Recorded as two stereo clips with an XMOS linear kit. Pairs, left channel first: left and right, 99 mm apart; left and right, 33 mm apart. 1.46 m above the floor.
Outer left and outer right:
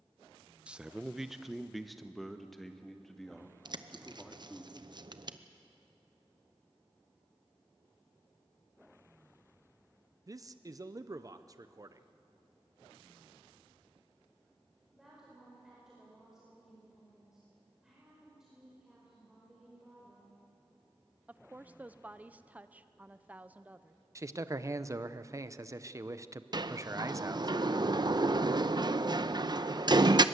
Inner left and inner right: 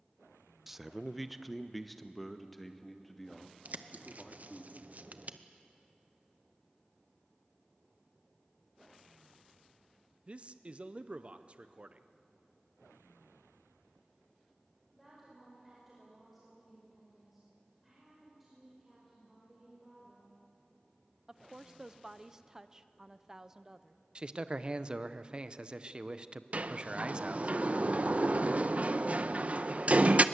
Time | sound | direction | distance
0.7 | a man speaking | 10° right (ahead or behind) | 0.5 m
3.6 | a bird | 50° right (ahead or behind) | 0.8 m
10.3 | a man speaking | 35° right (ahead or behind) | 0.6 m
14.9 | a woman speaking | 5° right (ahead or behind) | 5.5 m
21.3 | a woman speaking | 15° right (ahead or behind) | 0.8 m
24.1 | a man speaking | 30° right (ahead or behind) | 0.7 m
26.5 | a sliding door | 45° right (ahead or behind) | 0.6 m